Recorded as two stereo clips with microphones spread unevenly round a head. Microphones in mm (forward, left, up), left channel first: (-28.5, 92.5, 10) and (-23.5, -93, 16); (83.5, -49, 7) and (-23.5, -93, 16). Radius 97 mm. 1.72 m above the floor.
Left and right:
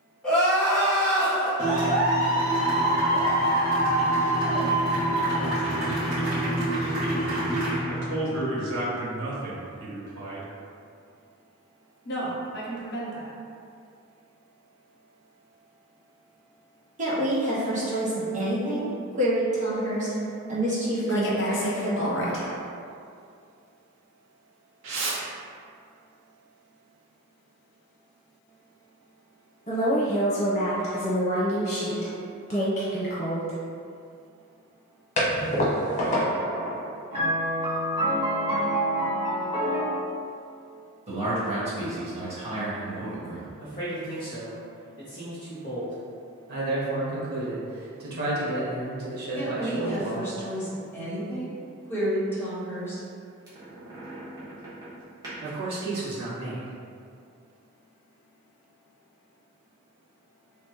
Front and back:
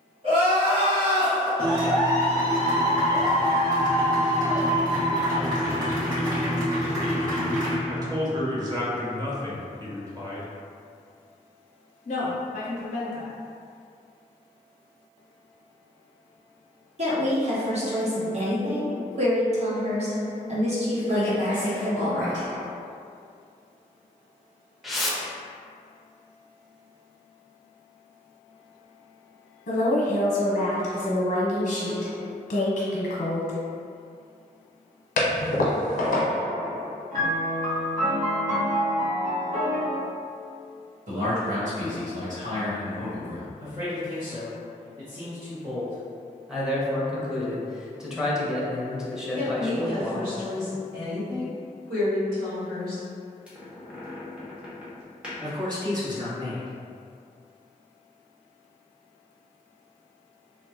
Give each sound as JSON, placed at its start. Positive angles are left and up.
{"t": 0.2, "sound": "crying", "azimuth_deg": 180, "distance_m": 1.3}
{"t": 1.6, "sound": "a clap", "azimuth_deg": -105, "distance_m": 1.6}
{"t": 7.9, "sound": "a man speaking", "azimuth_deg": -100, "distance_m": 1.1}
{"t": 12.1, "sound": "a woman speaking", "azimuth_deg": 60, "distance_m": 0.6}
{"t": 17.0, "sound": "a woman speaking", "azimuth_deg": -140, "distance_m": 1.0}
{"t": 21.1, "sound": "a woman speaking", "azimuth_deg": 100, "distance_m": 0.7}
{"t": 24.8, "sound": "a whoosh", "azimuth_deg": -70, "distance_m": 0.6}
{"t": 29.7, "sound": "a woman speaking", "azimuth_deg": 35, "distance_m": 0.9}
{"t": 35.2, "sound": "a toilet flushing", "azimuth_deg": 35, "distance_m": 0.8}
{"t": 37.1, "sound": "a piano", "azimuth_deg": -150, "distance_m": 1.5}
{"t": 41.1, "sound": "a man speaking", "azimuth_deg": -150, "distance_m": 1.7}
{"t": 43.6, "sound": "a man speaking", "azimuth_deg": 140, "distance_m": 0.7}
{"t": 46.5, "sound": "a man speaking", "azimuth_deg": -80, "distance_m": 0.9}
{"t": 49.4, "sound": "a woman speaking", "azimuth_deg": 170, "distance_m": 1.1}
{"t": 53.5, "sound": "a squeak", "azimuth_deg": -110, "distance_m": 0.9}
{"t": 55.4, "sound": "a man speaking", "azimuth_deg": -100, "distance_m": 1.5}